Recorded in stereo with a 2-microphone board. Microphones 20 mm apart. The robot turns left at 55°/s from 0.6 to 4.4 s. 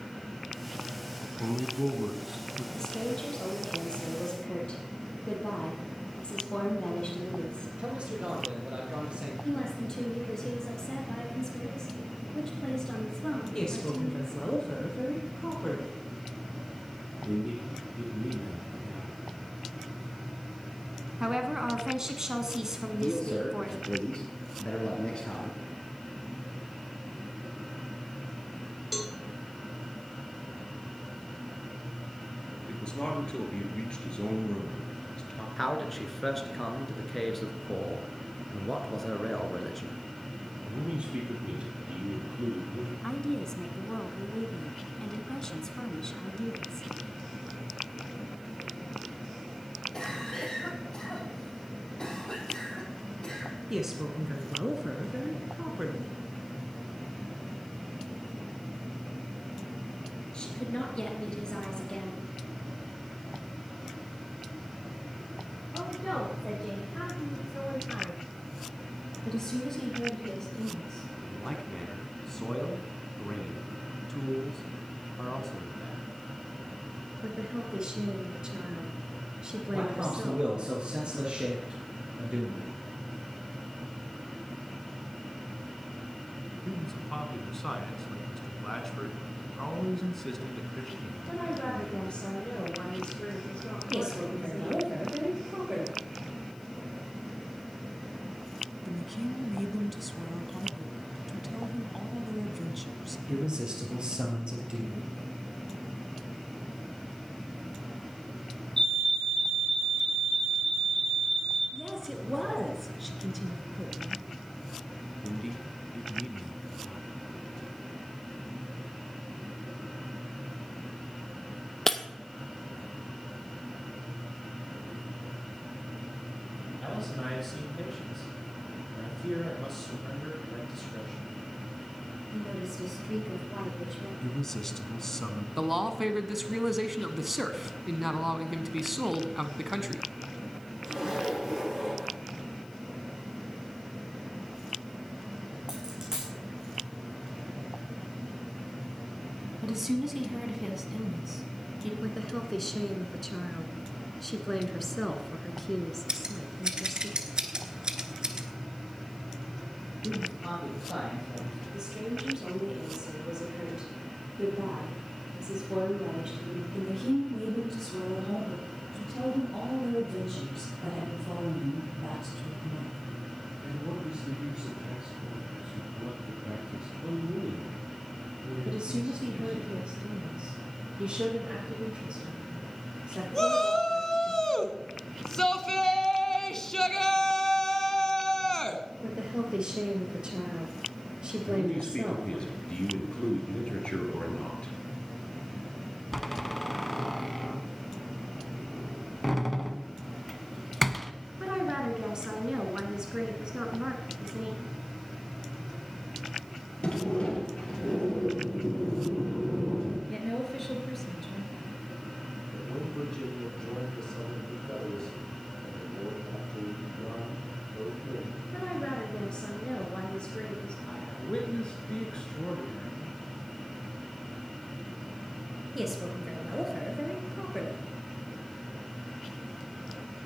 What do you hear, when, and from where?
1.4 s a man speaking: 20° right (ahead or behind), 1.1 m; by 2.6 s centre (ahead or behind), 1.1 m
2.7 s a woman speaking: 160° left, 4 m; by 7.7 s 65° left, 4 m
7.8 s a man speaking: 65° right (ahead or behind), 5 m
9.4 s a woman speaking: 30° left (ahead or behind), 5 m
13.5 s a woman speaking: 35° left (ahead or behind), 5.5 m
17.2 s a man speaking: 5° right (ahead or behind), 5 m
21.2 s a woman speaking: 25° right (ahead or behind), 1.6 m
23.0 s a man speaking: 50° left (ahead or behind), 2.5 m
28.9 s a cowbell: centre (ahead or behind), 1.3 m
32.7 s a man speaking: 50° left (ahead or behind), 3 m
35.6 s a man speaking: 10° left (ahead or behind), 1.8 m
40.7 s a man speaking: 65° right (ahead or behind), 4.5 m
43.0 s a woman speaking: 30° left (ahead or behind), 1.3 m
49.9 s a cough: 35° left (ahead or behind), 5.5 m
53.7 s a woman speaking: 20° right (ahead or behind), 1.5 m
60.3 s a woman speaking: 50° left (ahead or behind), 3.5 m
65.7 s a woman speaking: 25° left (ahead or behind), 6.5 m
69.2 s a woman speaking: 20° left (ahead or behind), 6 m
71.3 s a man speaking: 15° left (ahead or behind), 1.2 m
77.2 s a woman speaking: 40° right (ahead or behind), 2.5 m
79.7 s a man speaking: 55° right (ahead or behind), 3.5 m
86.7 s a man speaking: 15° left (ahead or behind), 1.6 m
91.3 s a woman speaking: 60° left (ahead or behind), 3.5 m
93.9 s a woman speaking: 45° right (ahead or behind), 4 m
98.8 s a woman speaking: centre (ahead or behind), 1.0 m
103.3 s a man speaking: 45° right (ahead or behind), 4 m
108.8 s a fire alarm: 35° left (ahead or behind), 4.5 m
111.7 s a woman speaking: centre (ahead or behind), 2.5 m
115.2 s a man speaking: 5° left (ahead or behind), 1.3 m
121.9 s breaking glass: 20° left (ahead or behind), 1.0 m
126.8 s a man speaking: 5° left (ahead or behind), 6 m
132.3 s a woman speaking: 5° right (ahead or behind), 3.5 m
134.2 s a man speaking: 20° left (ahead or behind), 1.1 m
135.6 s a man speaking: 10° right (ahead or behind), 1.1 m
140.8 s a zipper: 30° right (ahead or behind), 8.5 m
145.7 s a dropped coin: 25° right (ahead or behind), 3.5 m
149.6 s a woman speaking: 10° right (ahead or behind), 1.6 m
152.0 s a woman speaking: 10° left (ahead or behind), 1.5 m
156.1 s scissors: 40° right (ahead or behind), 1.2 m
160.0 s a man speaking: centre (ahead or behind), 3.5 m
161.7 s a woman speaking: 35° right (ahead or behind), 4 m
166.7 s a woman speaking: 5° left (ahead or behind), 5.5 m
173.6 s a man speaking: 40° right (ahead or behind), 3 m
178.7 s a woman speaking: 55° right (ahead or behind), 5.5 m
183.3 s a shout: 25° left (ahead or behind), 1.2 m
189.0 s a woman speaking: 45° right (ahead or behind), 3.5 m
191.5 s a man speaking: 55° left (ahead or behind), 2.5 m
196.1 s a door slam: 5° left (ahead or behind), 0.7 m
201.4 s a woman speaking: 35° right (ahead or behind), 1.5 m
206.8 s a sliding door: 65° left (ahead or behind), 3 m
210.1 s a woman speaking: 10° left (ahead or behind), 3 m
212.5 s a man speaking: 25° left (ahead or behind), 5.5 m
218.5 s a woman speaking: 55° left (ahead or behind), 2.5 m
220.9 s a man speaking: 50° left (ahead or behind), 1.9 m
225.8 s a woman speaking: 5° right (ahead or behind), 3 m